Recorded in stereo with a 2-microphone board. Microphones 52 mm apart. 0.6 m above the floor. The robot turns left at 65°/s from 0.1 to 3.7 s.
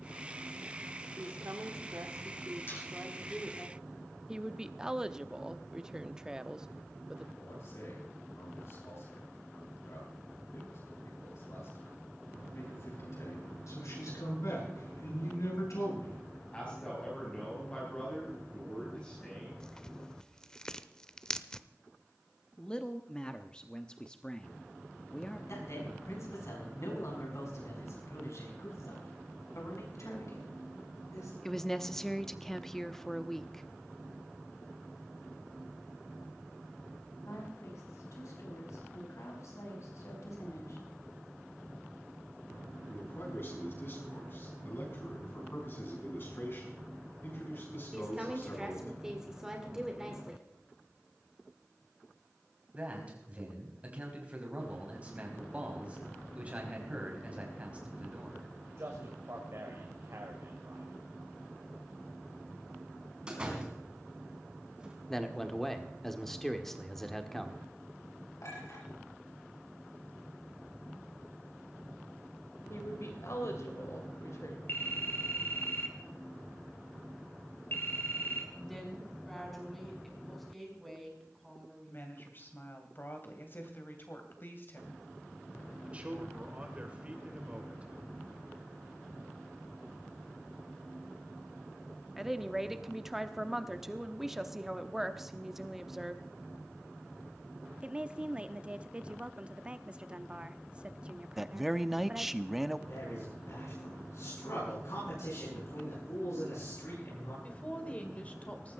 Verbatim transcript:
He would be eligible return travels with the Let's say um, it's Oscar. Uh, it was the people's last time. Make it fifty ten. So she's come back, and you never told me. Hast thou ever known, my brother, the word disdain? Little matters whence we sprang. We are That day, Prince Vasella no longer boasted of his protege Kutuzov, but remained tranquil. This It was necessary to camp here for a week. Five priests, two stewards, and a crowd of slaves served as image. In the progress of his discourse, the lecturer, for purposes of illustration, introduced the skulls He's coming to dress with Daisy so I can do it nicely. That, then, accounted for the rumble and smack of balls, which I had heard as I passed the door. Just a barbarian caravan ride. Then it went away, as mysteriously as it had come. He would be eligible return. Then, gradually, impulse gave way to calmer. The manager smiled broadly, as if the retort pleased him. The children were on their feet in a moment. At any rate, it can be tried for a month or two, and we shall see how it works, he musingly observed. It may seem late in the day to bid you welcome to the bank, Mister Dunbar, said the junior partner. That very night, she ran away. There is battle, struggle, competition between the fools in the street and market. Before the English topsail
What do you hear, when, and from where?
1.2 s a woman speaking: 50° right, 1.5 m; by 3.7 s 145° left, 1.5 m
2.7 s a squeak: 50° left (ahead or behind), 9.5 m; by 2.8 s 40° left (ahead or behind), 9.5 m
4.3 s a woman speaking: 15° right (ahead or behind), 0.7 m
7.3 s a man speaking: 60° left (ahead or behind), 8.5 m
13.7 s a man speaking: 80° left, 8.5 m
16.5 s a man speaking: 20° left (ahead or behind), 4.5 m
19.6 s tearing paper: 10° left (ahead or behind), 0.6 m
22.6 s a man speaking: 20° left (ahead or behind), 0.9 m
25.5 s a man speaking: 65° left (ahead or behind), 6 m
29.9 s a woman speaking: 75° left (ahead or behind), 6 m
31.4 s a woman speaking: 10° left (ahead or behind), 0.7 m
37.2 s a woman speaking: 75° left (ahead or behind), 5 m
42.9 s a man speaking: 45° left (ahead or behind), 6 m
47.9 s a woman speaking: 10° right (ahead or behind), 2.0 m
52.7 s a man speaking: 25° right (ahead or behind), 4 m
58.8 s a man speaking: 55° right (ahead or behind), 2 m
63.3 s a door slam: 15° right (ahead or behind), 3.5 m
65.1 s a man speaking: 5° left (ahead or behind), 1.5 m
68.4 s a clink: 90° left, 7.5 m
72.7 s a woman speaking: 65° left (ahead or behind), 2.5 m
74.7 s a phone ringing: 45° left (ahead or behind), 1.8 m
78.5 s a woman speaking: centre (ahead or behind), 5.5 m
81.9 s a woman speaking: 40° left (ahead or behind), 3 m
85.8 s a man speaking: 25° right (ahead or behind), 2.5 m
92.2 s a woman speaking: 5° right (ahead or behind), 0.9 m
97.8 s a woman speaking: 20° right (ahead or behind), 0.7 m
101.4 s a man speaking: 5° right (ahead or behind), 0.6 m
102.9 s a man speaking: 75° left (ahead or behind), 8.5 m
107.4 s a woman speaking: 30° left (ahead or behind), 2 m